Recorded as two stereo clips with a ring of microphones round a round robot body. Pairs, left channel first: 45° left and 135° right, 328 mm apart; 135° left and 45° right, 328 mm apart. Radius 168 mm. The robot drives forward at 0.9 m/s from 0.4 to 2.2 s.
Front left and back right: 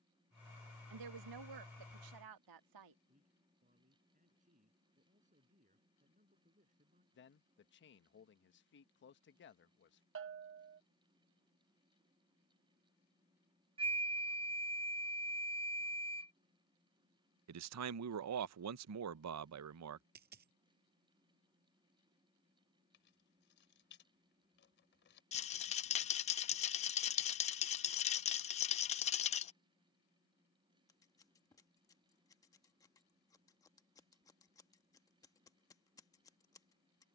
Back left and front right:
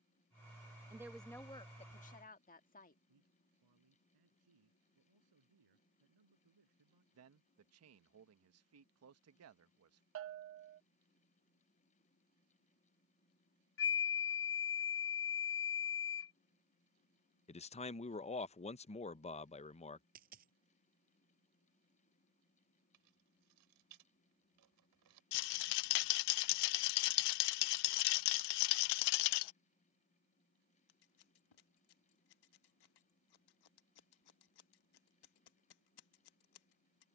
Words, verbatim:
And there was no work that could shut out that sight. Sheep, farmers, and sheep were also deer that no look to which could not. Then the chain holding his feet close together was It is time we were off once more, Bob, I remarked.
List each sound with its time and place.
0.9 s a woman speaking: 120° right; by 3.0 s 160° right
3.1 s a man speaking: 65° right
7.1 s a man speaking: 5° right
10.2 s a bell: 90° right
13.8 s a flute: 160° left
17.5 s a man speaking: 160° right
20.1 s a dropped coin: 90° right
22.9 s keys jangling: 15° right
25.3 s a rattle: 115° left
30.9 s scissors: 125° left